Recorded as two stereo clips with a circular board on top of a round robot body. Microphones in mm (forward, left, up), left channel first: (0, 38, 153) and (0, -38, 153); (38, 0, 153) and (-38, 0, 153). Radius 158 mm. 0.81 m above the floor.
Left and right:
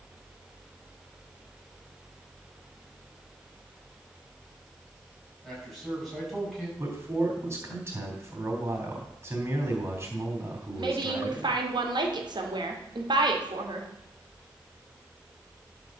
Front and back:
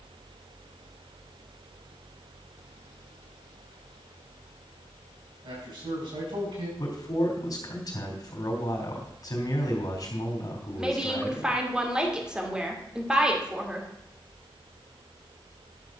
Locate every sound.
5.4 s a man speaking: straight behind, 6 m
6.8 s a man speaking: 35° right, 3.5 m
10.8 s a woman speaking: 100° right, 2 m